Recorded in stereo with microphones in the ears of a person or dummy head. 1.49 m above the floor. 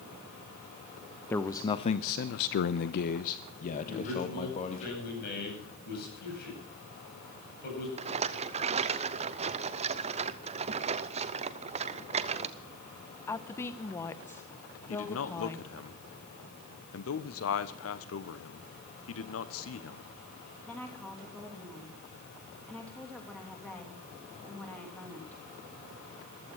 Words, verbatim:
There was nothing sinister in the gaze, yet I felt my body. At the beaten whites, he did not look at him, and though his eyes passed over him, he did not see him. Then I called the golden one, and I told her what I had read and what I had learned.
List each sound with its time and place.
1.3 s a man speaking: 10° left (ahead or behind), 0.9 m; by 4.8 s 40° left (ahead or behind), 1.8 m
3.9 s a man speaking: 60° left (ahead or behind), 9 m
8.0 s a rattle: 30° right (ahead or behind), 0.5 m
13.3 s a woman speaking: 15° left (ahead or behind), 0.8 m
14.9 s a man speaking: 75° left (ahead or behind), 1.0 m
20.6 s a woman speaking: 10° left (ahead or behind), 3 m